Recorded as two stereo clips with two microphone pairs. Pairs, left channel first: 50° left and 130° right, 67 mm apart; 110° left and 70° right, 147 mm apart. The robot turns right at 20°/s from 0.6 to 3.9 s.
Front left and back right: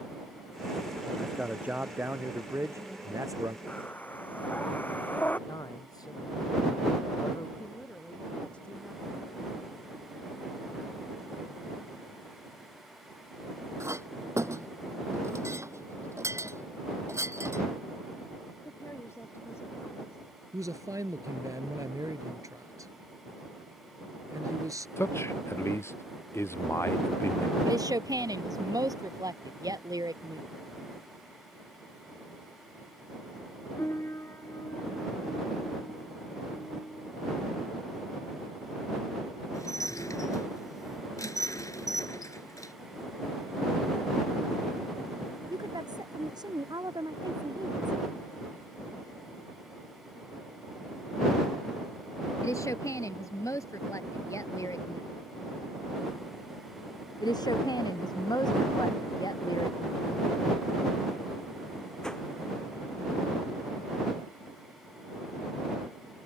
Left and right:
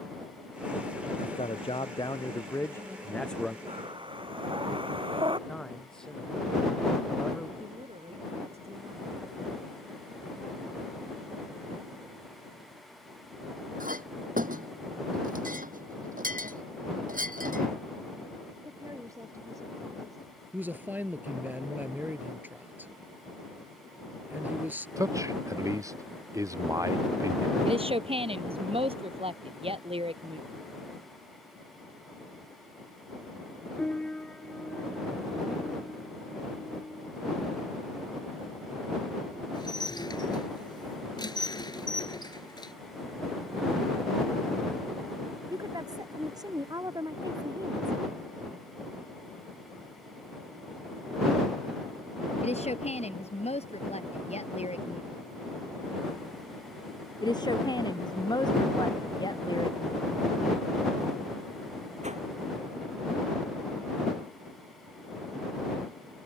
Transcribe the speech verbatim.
He's got a job down near the bridge, and that's where I'm nine. He was a fine-looking man when I married him, Trot. And he was... Such, at least, is my opinion. His Chopinning was most reflective, yet lyric mood. Look at that set from the chimney all over my fancy wings. His Chopinning was most reflective, yet lyric mood. It is Chopinning was most reflective, yet lyric mood.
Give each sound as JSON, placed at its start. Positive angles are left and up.
{"t": 1.2, "sound": "a man speaking", "azimuth_deg": 155}
{"t": 3.7, "sound": "breathing", "azimuth_deg": -20}
{"t": 5.5, "sound": "a man speaking", "azimuth_deg": 25}
{"t": 7.6, "sound": "a woman speaking", "azimuth_deg": -25}
{"t": 13.8, "sound": "a clink", "azimuth_deg": -85}
{"t": 18.6, "sound": "a woman speaking", "azimuth_deg": 0}
{"t": 20.5, "sound": "a man speaking", "azimuth_deg": -145}
{"t": 25.0, "sound": "a man speaking", "azimuth_deg": 0}
{"t": 27.6, "sound": "a woman speaking", "azimuth_deg": -115}
{"t": 33.8, "sound": "a piano", "azimuth_deg": 30}
{"t": 39.5, "sound": "dishes clattering", "azimuth_deg": 60}
{"t": 45.5, "sound": "a woman speaking", "azimuth_deg": -135}
{"t": 52.4, "sound": "a woman speaking", "azimuth_deg": 80}
{"t": 57.2, "sound": "a woman speaking", "azimuth_deg": 50}
{"t": 62.0, "sound": "a whoosh", "azimuth_deg": -30}